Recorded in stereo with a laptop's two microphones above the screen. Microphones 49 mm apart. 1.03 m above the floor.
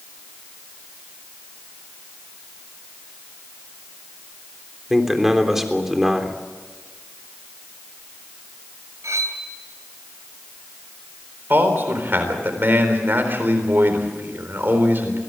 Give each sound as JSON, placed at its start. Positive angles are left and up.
{"t": 4.9, "sound": "a man speaking", "side_deg": -5, "distance_m": 3.5}
{"t": 9.0, "sound": "cutlery clinking", "side_deg": -85, "distance_m": 3.0}
{"t": 11.5, "sound": "a man speaking", "side_deg": -45, "distance_m": 4.0}